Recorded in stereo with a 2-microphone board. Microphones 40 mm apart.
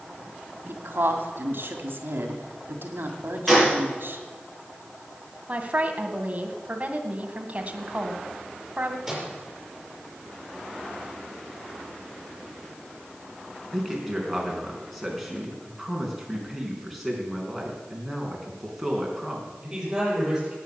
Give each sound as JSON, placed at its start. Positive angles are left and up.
{"t": 0.7, "sound": "a woman speaking", "side_deg": -65, "distance_m": 2.0}
{"t": 3.5, "sound": "a gunshot", "side_deg": 0, "distance_m": 7.0}
{"t": 5.5, "sound": "a woman speaking", "side_deg": -30, "distance_m": 2.0}
{"t": 9.1, "sound": "a microwave", "side_deg": -5, "distance_m": 6.5}
{"t": 13.7, "sound": "a man speaking", "side_deg": 0, "distance_m": 4.5}
{"t": 19.6, "sound": "a man speaking", "side_deg": -15, "distance_m": 9.0}